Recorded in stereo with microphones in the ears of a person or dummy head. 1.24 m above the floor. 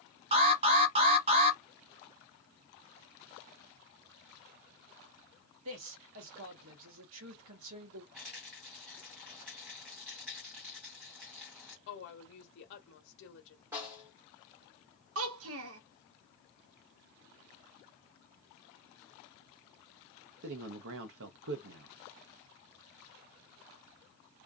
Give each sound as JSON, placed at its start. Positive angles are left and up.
{"t": 0.3, "sound": "an alarm", "side_deg": -35, "distance_m": 1.1}
{"t": 5.7, "sound": "a man speaking", "side_deg": -70, "distance_m": 1.0}
{"t": 8.1, "sound": "a rattle", "side_deg": -10, "distance_m": 1.4}
{"t": 11.9, "sound": "a woman speaking", "side_deg": 60, "distance_m": 0.9}
{"t": 13.7, "sound": "a snare drum", "side_deg": -15, "distance_m": 0.6}
{"t": 15.2, "sound": "a child speaking", "side_deg": -75, "distance_m": 0.5}
{"t": 20.4, "sound": "a man speaking", "side_deg": -65, "distance_m": 0.6}